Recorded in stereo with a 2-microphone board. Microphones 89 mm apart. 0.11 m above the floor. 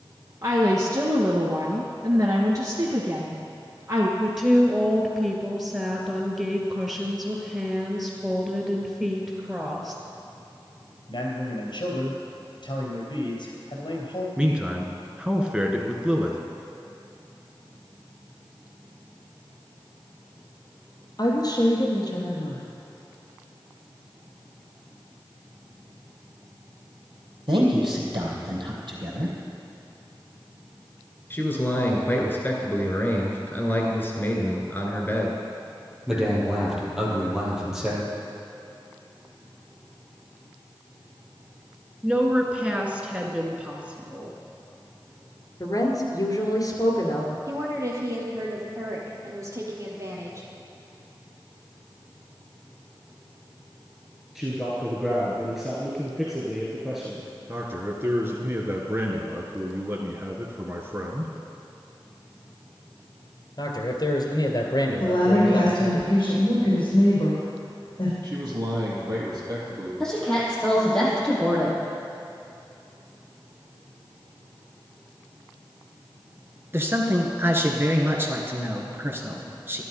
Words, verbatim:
I lay still a little while, and then I went to sleep again. I The two old people sat on gay cushions with hands folded and feet crossed. Men, women, and children, telling their beads, had lain hold. Meantime, how fared it with Lilith? I will shake it until I learn. Thank you, said Dot, then hugged together. She was lying quite respectably arranged, unlike Miss Maiden, on her bed. Madame laughed an ugly laugh and said, No repast had been possible. The rents usually spoken of. He wondered if he had heard of Eric and was taking advantage. She dropped to the ground, and he sat looking fixedly at the question. Doctor, if there is any of that brandy left, will you let me have it for my friend? Doctor, if there is any of that brandy left, will you let me have it? The patient looked at his neighbor. She was lying quite respectably. Such a cat spells death to boredom. There's something I should very much like to know personally. She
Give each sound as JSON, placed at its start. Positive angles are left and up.
{"t": 0.4, "sound": "a woman speaking", "side_deg": -40, "distance_m": 1.6}
{"t": 4.2, "sound": "a woman speaking", "side_deg": -10, "distance_m": 1.7}
{"t": 11.1, "sound": "a man speaking", "side_deg": 60, "distance_m": 3.0}
{"t": 14.4, "sound": "a man speaking", "side_deg": -10, "distance_m": 1.2}
{"t": 21.2, "sound": "a woman speaking", "side_deg": 45, "distance_m": 2.5}
{"t": 27.5, "sound": "a man speaking", "side_deg": -65, "distance_m": 3.5}
{"t": 31.3, "sound": "a man speaking", "side_deg": 25, "distance_m": 1.9}
{"t": 36.1, "sound": "a man speaking", "side_deg": -5, "distance_m": 3.5}
{"t": 42.0, "sound": "a woman speaking", "side_deg": -15, "distance_m": 1.5}
{"t": 45.6, "sound": "a woman speaking", "side_deg": 45, "distance_m": 2.0}
{"t": 47.5, "sound": "a woman speaking", "side_deg": -35, "distance_m": 3.0}
{"t": 54.4, "sound": "a man speaking", "side_deg": -5, "distance_m": 1.9}
{"t": 57.5, "sound": "a man speaking", "side_deg": -25, "distance_m": 1.4}
{"t": 63.6, "sound": "a man speaking", "side_deg": 50, "distance_m": 1.6}
{"t": 65.0, "sound": "a woman speaking", "side_deg": 65, "distance_m": 4.0}
{"t": 68.2, "sound": "a man speaking", "side_deg": -50, "distance_m": 3.5}
{"t": 70.0, "sound": "a woman speaking", "side_deg": 5, "distance_m": 4.5}
{"t": 76.7, "sound": "a man speaking", "side_deg": -25, "distance_m": 1.5}